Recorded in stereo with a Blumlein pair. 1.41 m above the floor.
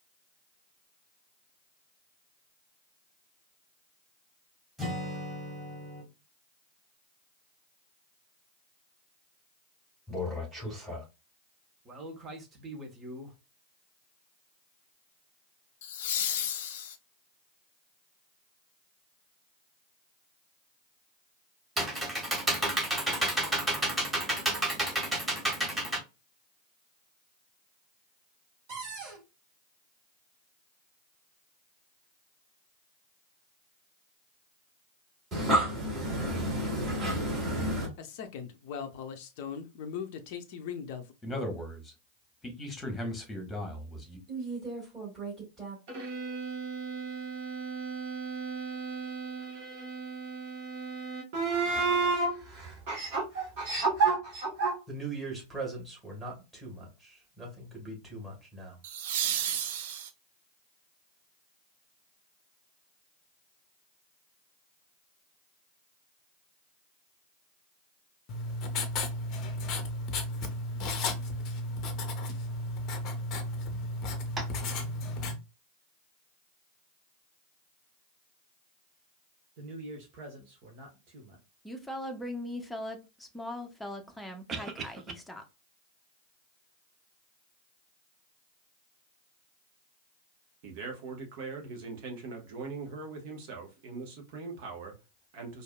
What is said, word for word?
Borrachuza. Well, Christ be with you. A second well-polished stone removed a tasty ringdove. In other words, the Eastern Hemisphere dial was... Do ye therefore break it down? The New Year's presents were not too much. Nothing could be too much now. The New Year's presents were not too much. You fella bring me fella small fella clam kai kai. He stopped. He therefore declared his intention of joining her with himself in the supreme power and to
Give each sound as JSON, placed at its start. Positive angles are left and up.
{"t": 4.8, "sound": "a guitar", "azimuth_deg": -15, "distance_m": 3.0}
{"t": 10.1, "sound": "a man speaking", "azimuth_deg": -15, "distance_m": 3.0}
{"t": 11.8, "sound": "a man speaking", "azimuth_deg": -25, "distance_m": 1.0}
{"t": 15.8, "sound": "laughter", "azimuth_deg": 55, "distance_m": 0.6}
{"t": 21.8, "sound": "typing on a keyboard", "azimuth_deg": -10, "distance_m": 1.4}
{"t": 28.7, "sound": "a cupboard door", "azimuth_deg": -50, "distance_m": 2.5}
{"t": 35.3, "sound": "breathing", "azimuth_deg": -30, "distance_m": 2.0}
{"t": 38.0, "sound": "a man speaking", "azimuth_deg": 50, "distance_m": 0.6}
{"t": 41.2, "sound": "a man speaking", "azimuth_deg": 10, "distance_m": 1.3}
{"t": 44.3, "sound": "a woman speaking", "azimuth_deg": -20, "distance_m": 2.5}
{"t": 45.9, "sound": "a violin", "azimuth_deg": -45, "distance_m": 1.8}
{"t": 51.3, "sound": "a shout", "azimuth_deg": -45, "distance_m": 1.5}
{"t": 54.9, "sound": "a man speaking", "azimuth_deg": -15, "distance_m": 2.5}
{"t": 58.8, "sound": "laughter", "azimuth_deg": -55, "distance_m": 0.6}
{"t": 68.3, "sound": "writing", "azimuth_deg": 35, "distance_m": 0.7}
{"t": 74.4, "sound": "tapping", "azimuth_deg": -25, "distance_m": 1.1}
{"t": 79.6, "sound": "a man speaking", "azimuth_deg": -45, "distance_m": 1.0}
{"t": 81.7, "sound": "a woman speaking", "azimuth_deg": 5, "distance_m": 0.8}
{"t": 84.5, "sound": "a cough", "azimuth_deg": -25, "distance_m": 0.7}
{"t": 90.6, "sound": "a man speaking", "azimuth_deg": -50, "distance_m": 1.1}